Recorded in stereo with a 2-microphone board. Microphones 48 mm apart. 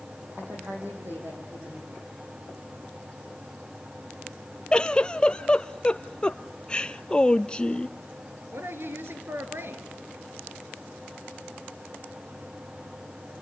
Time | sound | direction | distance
0.3 | a woman speaking | 45° right (ahead or behind) | 7.5 m
4.7 | a giggle | 20° left (ahead or behind) | 0.7 m
8.5 | a woman speaking | 55° right (ahead or behind) | 3 m